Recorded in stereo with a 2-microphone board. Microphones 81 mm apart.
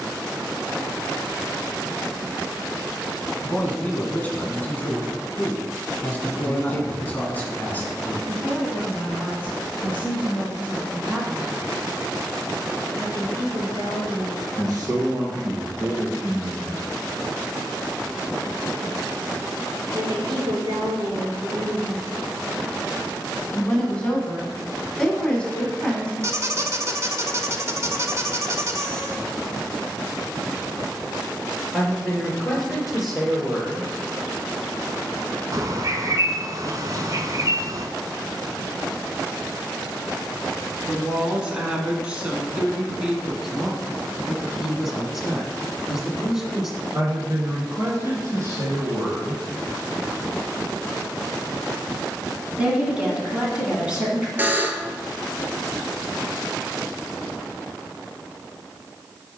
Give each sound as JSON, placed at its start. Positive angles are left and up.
{"t": 3.4, "sound": "a man speaking", "side_deg": 20, "distance_m": 1.6}
{"t": 6.4, "sound": "a man speaking", "side_deg": 20, "distance_m": 1.4}
{"t": 8.3, "sound": "a woman speaking", "side_deg": -20, "distance_m": 1.3}
{"t": 13.0, "sound": "a woman speaking", "side_deg": -55, "distance_m": 1.7}
{"t": 14.6, "sound": "a man speaking", "side_deg": -50, "distance_m": 2.0}
{"t": 19.9, "sound": "a woman speaking", "side_deg": -65, "distance_m": 2.5}
{"t": 23.5, "sound": "a woman speaking", "side_deg": 15, "distance_m": 1.3}
{"t": 26.2, "sound": "a squeak", "side_deg": -35, "distance_m": 0.6}
{"t": 31.7, "sound": "a man speaking", "side_deg": 0, "distance_m": 3.0}
{"t": 35.5, "sound": "a bird", "side_deg": -50, "distance_m": 0.6}
{"t": 40.9, "sound": "a woman speaking", "side_deg": -15, "distance_m": 1.6}
{"t": 43.2, "sound": "a woman speaking", "side_deg": -5, "distance_m": 1.2}
{"t": 46.9, "sound": "a man speaking", "side_deg": -35, "distance_m": 2.5}
{"t": 52.6, "sound": "a woman speaking", "side_deg": -10, "distance_m": 2.0}
{"t": 54.4, "sound": "a buzzer", "side_deg": -25, "distance_m": 0.6}